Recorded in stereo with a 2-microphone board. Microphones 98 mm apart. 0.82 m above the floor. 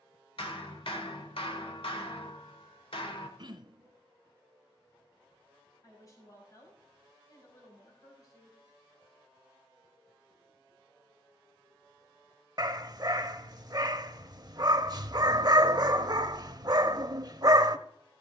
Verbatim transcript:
I wish you all health and a little more courtesy.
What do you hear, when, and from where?
0.4 s hammering: 70° left (ahead or behind), 1.8 m
3.4 s throat clearing: 50° right (ahead or behind), 1.0 m
5.8 s a woman speaking: 35° left (ahead or behind), 5 m
12.6 s a dog barking: 45° right (ahead or behind), 0.7 m